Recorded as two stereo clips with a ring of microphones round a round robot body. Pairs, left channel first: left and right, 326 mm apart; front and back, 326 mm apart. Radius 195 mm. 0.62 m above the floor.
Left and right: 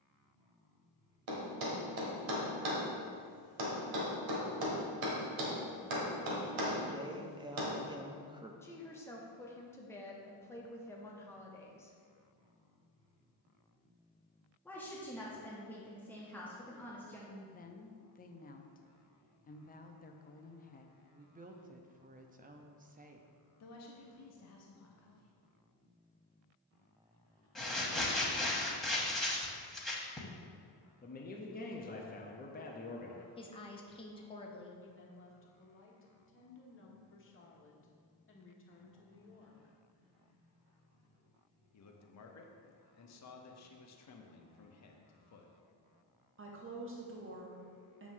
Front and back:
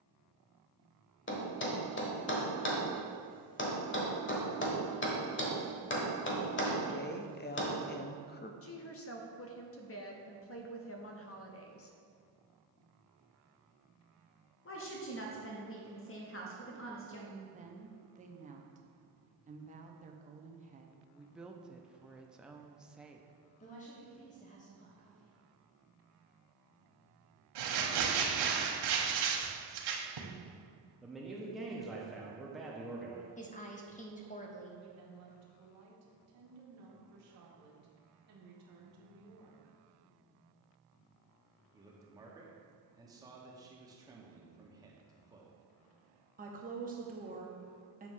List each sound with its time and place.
1.3 s a thud: 55° right, 1.1 m
6.9 s a woman speaking: 25° right, 0.6 m
8.6 s a woman speaking: 10° left, 0.8 m
14.7 s a woman speaking: 10° left, 1.0 m
17.4 s a woman speaking: 135° left, 0.7 m
21.1 s a woman speaking: 95° right, 0.6 m
23.6 s a woman speaking: 65° left, 1.0 m
27.6 s crumpling: straight behind, 1.1 m
31.0 s a man speaking: 90° left, 0.8 m
33.4 s a woman speaking: 35° left, 0.8 m
34.8 s a woman speaking: 140° left, 1.4 m
41.7 s a man speaking: 105° left, 0.9 m
46.4 s a woman speaking: 125° right, 0.9 m